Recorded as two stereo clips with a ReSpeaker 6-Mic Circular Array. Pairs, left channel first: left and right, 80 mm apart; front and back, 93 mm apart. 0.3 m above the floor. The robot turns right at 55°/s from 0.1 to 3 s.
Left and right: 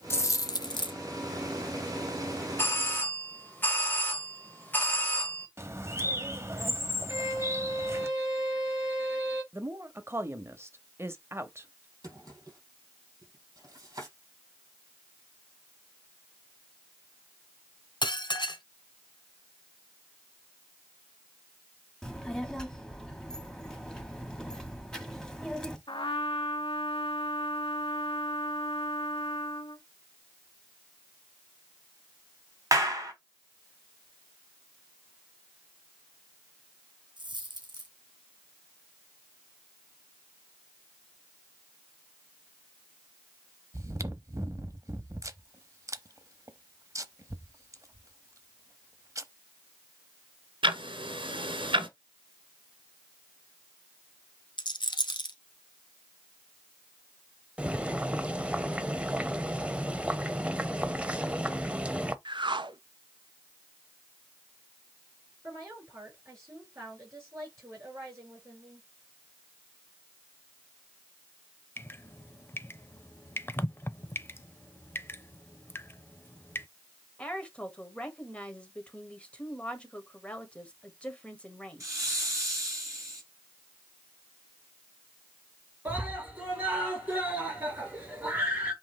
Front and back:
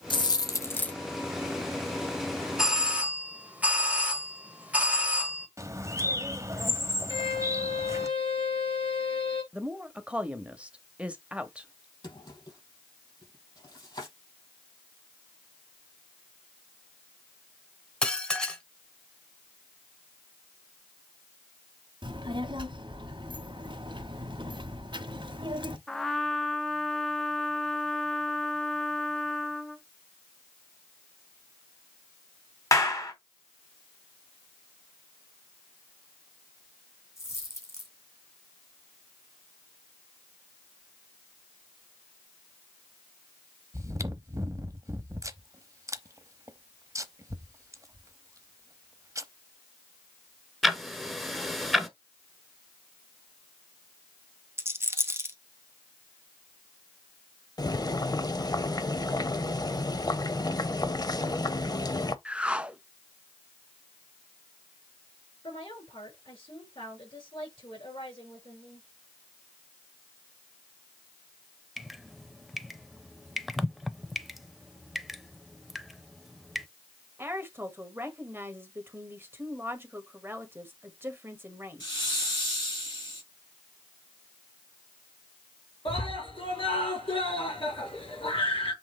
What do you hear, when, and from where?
0.1 s a dropped coin: 30° left, 0.6 m; by 1.0 s 80° left, 0.6 m
2.6 s a doorbell: 100° left, 1.7 m; by 5.5 s 125° left, 1.7 m
5.6 s a bird: 135° right, 0.9 m
7.1 s a violin: 20° right, 4.5 m
9.5 s a woman speaking: 115° right, 1.0 m
12.0 s a drawer: 45° right, 4.5 m
18.0 s dishes clattering: 80° left, 1.8 m
22.0 s a child speaking: 170° left, 1.3 m
25.9 s a trumpet: 85° left, 0.6 m
32.7 s a clap: 50° right, 2.5 m
37.2 s a dropped coin: 60° right, 2.5 m
43.7 s chewing: 130° right, 0.8 m
50.6 s ticking: 90° right, 1.2 m
54.6 s a rattle: 115° left, 1.0 m
57.6 s boiling: 20° right, 0.7 m
62.2 s a whoosh: 100° right, 0.5 m
65.4 s a woman speaking: 35° right, 5.5 m
71.8 s dripping: 95° left, 0.5 m
77.2 s a woman speaking: 145° left, 1.6 m
81.8 s a hiss: 35° right, 5.5 m
85.8 s a scream: 20° right, 5.5 m